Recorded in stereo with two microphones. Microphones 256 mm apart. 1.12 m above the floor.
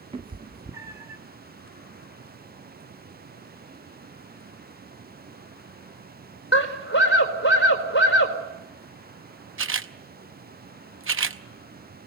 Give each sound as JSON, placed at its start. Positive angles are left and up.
{"t": 0.1, "sound": "a cat meowing", "side_deg": -20, "distance_m": 0.8}
{"t": 6.5, "sound": "a scream", "side_deg": 45, "distance_m": 5.0}
{"t": 9.6, "sound": "a camera shutter", "side_deg": -55, "distance_m": 0.7}